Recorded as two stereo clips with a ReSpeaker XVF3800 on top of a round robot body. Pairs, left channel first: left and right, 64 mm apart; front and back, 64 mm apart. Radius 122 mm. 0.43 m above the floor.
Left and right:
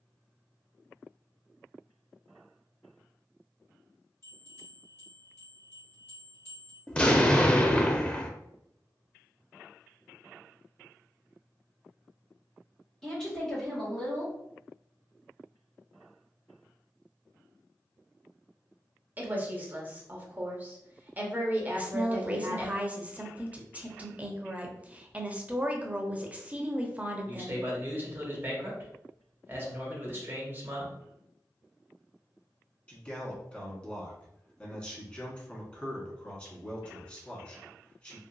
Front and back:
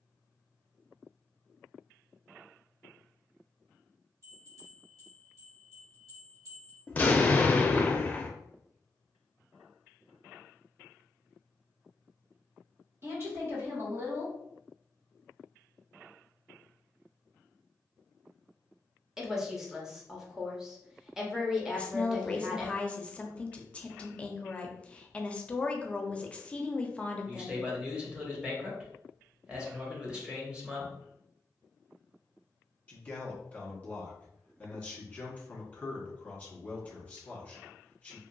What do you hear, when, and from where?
4.2 s a bell: 140° left, 1.7 m
6.9 s an explosion: 35° left, 0.7 m
13.0 s a woman speaking: 165° left, 1.8 m
19.2 s a woman speaking: 105° right, 1.2 m
21.8 s a woman speaking: 50° right, 0.7 m
27.2 s a man speaking: 115° right, 1.6 m
32.9 s a man speaking: 45° left, 1.4 m